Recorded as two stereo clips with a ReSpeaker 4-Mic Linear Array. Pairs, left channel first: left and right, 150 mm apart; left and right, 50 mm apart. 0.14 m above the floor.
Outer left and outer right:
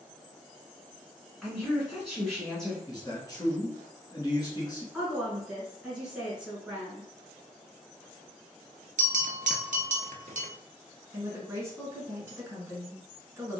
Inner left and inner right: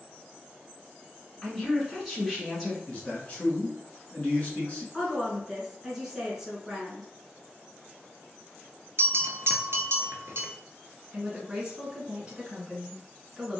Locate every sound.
1.4 s a woman speaking: centre (ahead or behind), 1.3 m
2.9 s a man speaking: 30° left (ahead or behind), 1.6 m
4.9 s a woman speaking: 5° right (ahead or behind), 1.5 m
9.0 s a bell: 65° right (ahead or behind), 0.5 m
11.1 s a woman speaking: 20° right (ahead or behind), 1.5 m